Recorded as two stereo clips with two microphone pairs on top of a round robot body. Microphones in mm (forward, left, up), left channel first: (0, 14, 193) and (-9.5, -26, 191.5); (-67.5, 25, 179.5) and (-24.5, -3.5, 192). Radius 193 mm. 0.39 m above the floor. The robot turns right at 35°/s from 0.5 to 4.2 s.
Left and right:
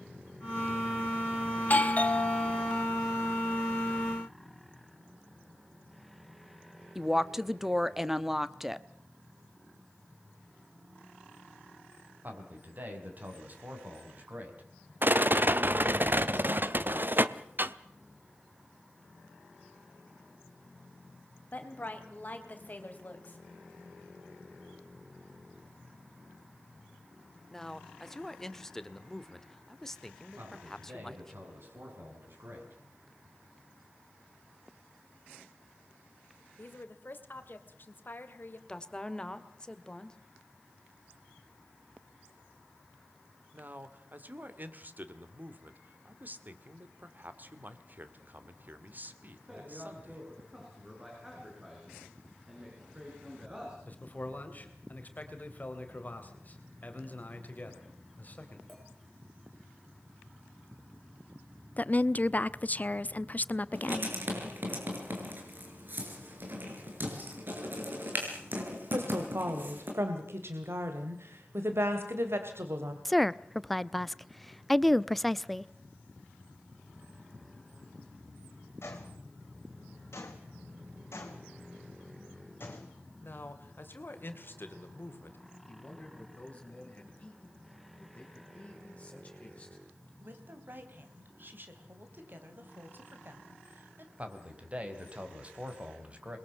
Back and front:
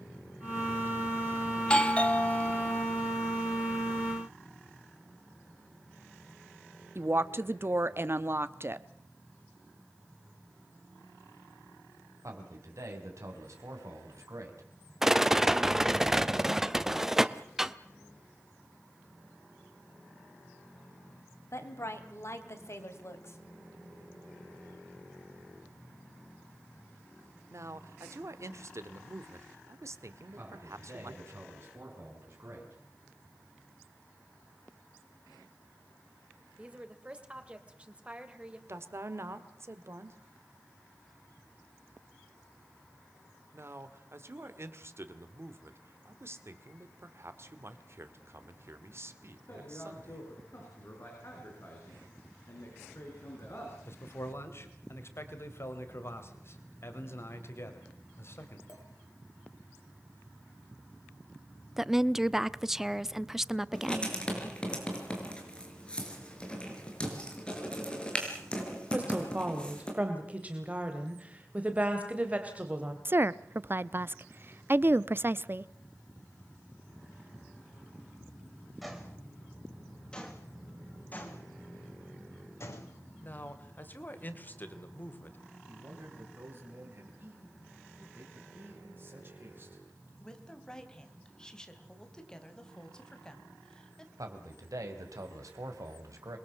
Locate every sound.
1.6 s a doorbell: 100° left, 1.5 m; by 2.9 s 145° left, 1.5 m
7.0 s a woman speaking: 30° right, 1.2 m
12.2 s a man speaking: 60° right, 5 m
15.0 s a rattle: 125° right, 1.1 m
21.5 s a woman speaking: 125° left, 3 m
27.5 s a man speaking: 5° right, 1.5 m
30.4 s a man speaking: 85° right, 6.5 m
36.6 s a woman speaking: 40° left, 2 m
38.7 s a woman speaking: 5° left, 1.9 m
43.5 s a man speaking: 70° right, 2.5 m
49.5 s a man speaking: straight behind, 7.5 m
53.9 s a man speaking: 125° left, 3 m
58.7 s a clink: 165° left, 8 m
61.8 s a woman speaking: 70° left, 0.9 m
63.7 s writing: 145° right, 6 m
68.9 s a woman speaking: 100° right, 2.5 m
73.0 s a woman speaking: 15° right, 0.8 m
78.8 s footsteps: 55° left, 3 m; by 82.9 s 115° left, 2.5 m
83.2 s a man speaking: 105° left, 3 m
85.7 s a man speaking: 20° left, 3.5 m
90.2 s a woman speaking: 140° right, 3.5 m
94.2 s a man speaking: 45° right, 3.5 m